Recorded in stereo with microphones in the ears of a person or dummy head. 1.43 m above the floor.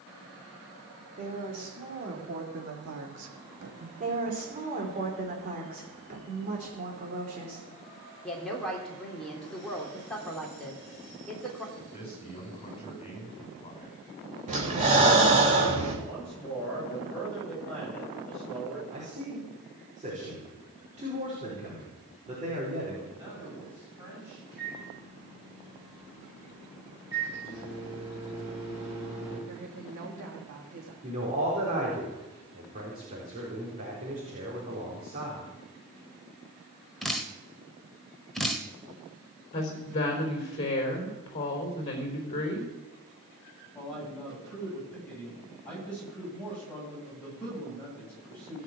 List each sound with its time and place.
1.2 s a woman speaking: 35° right (ahead or behind), 4.5 m; by 3.9 s 80° right, 2 m
4.0 s a woman speaking: 35° right (ahead or behind), 4.5 m
8.2 s a woman speaking: 5° left (ahead or behind), 3.5 m
11.8 s a man speaking: 30° left (ahead or behind), 6.5 m
14.5 s breathing: 30° right (ahead or behind), 3 m
16.1 s a man speaking: 5° left (ahead or behind), 8.5 m
18.9 s a man speaking: 25° right (ahead or behind), 5 m
23.1 s a man speaking: 10° right (ahead or behind), 8.5 m
24.5 s a microwave: 10° right (ahead or behind), 8.5 m
29.5 s a woman speaking: 65° right (ahead or behind), 3.5 m
31.0 s a man speaking: 30° right (ahead or behind), 4.5 m
37.0 s dripping: centre (ahead or behind), 1.3 m
39.5 s a woman speaking: 30° left (ahead or behind), 4 m
43.8 s a man speaking: 5° left (ahead or behind), 8 m